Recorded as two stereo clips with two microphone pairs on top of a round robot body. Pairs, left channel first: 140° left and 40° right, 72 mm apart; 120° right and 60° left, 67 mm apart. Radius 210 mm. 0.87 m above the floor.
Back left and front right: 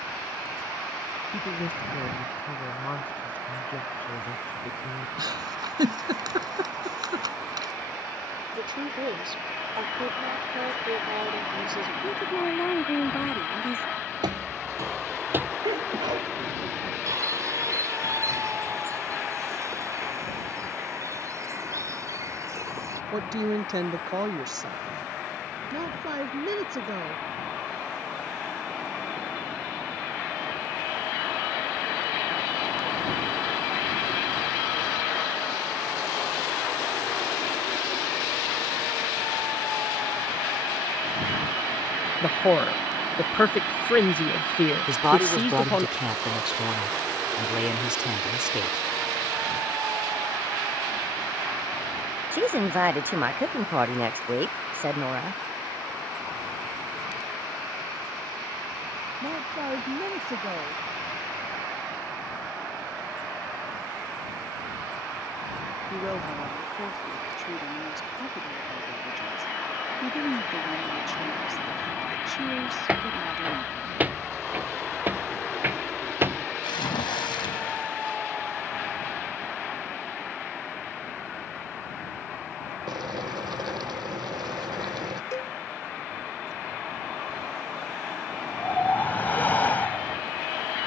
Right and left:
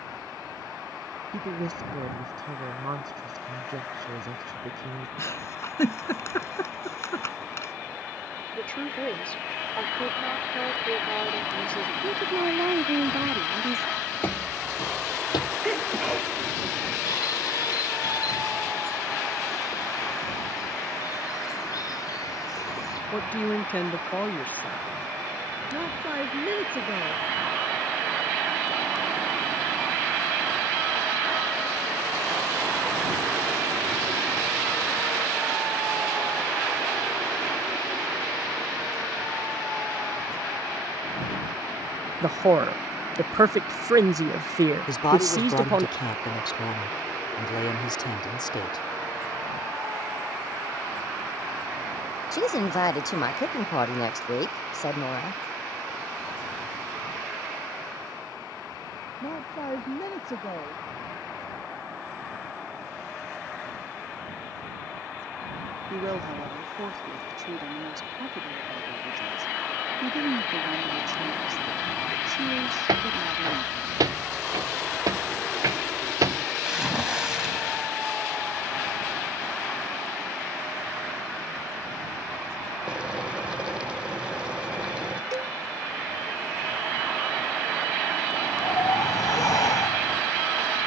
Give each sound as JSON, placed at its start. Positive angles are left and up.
{"t": 1.3, "sound": "a woman speaking", "azimuth_deg": 75}
{"t": 5.2, "sound": "a giggle", "azimuth_deg": -70}
{"t": 8.5, "sound": "a woman speaking", "azimuth_deg": -50}
{"t": 12.0, "sound": "a woman speaking", "azimuth_deg": 80}
{"t": 14.2, "sound": "footsteps", "azimuth_deg": -60}
{"t": 15.6, "sound": "a sneeze", "azimuth_deg": -25}
{"t": 17.1, "sound": "a bird", "azimuth_deg": -90}
{"t": 23.1, "sound": "a woman speaking", "azimuth_deg": -55}
{"t": 25.7, "sound": "a woman speaking", "azimuth_deg": -5}
{"t": 42.2, "sound": "a man speaking", "azimuth_deg": 70}
{"t": 44.9, "sound": "a man speaking", "azimuth_deg": -120}
{"t": 52.3, "sound": "a woman speaking", "azimuth_deg": -100}
{"t": 59.2, "sound": "a woman speaking", "azimuth_deg": -85}
{"t": 65.9, "sound": "a woman speaking", "azimuth_deg": 50}
{"t": 72.9, "sound": "footsteps", "azimuth_deg": 35}
{"t": 76.6, "sound": "a splash", "azimuth_deg": 140}
{"t": 82.9, "sound": "boiling", "azimuth_deg": -15}
{"t": 85.3, "sound": "a cowbell", "azimuth_deg": 90}
{"t": 88.5, "sound": "a whoosh", "azimuth_deg": -150}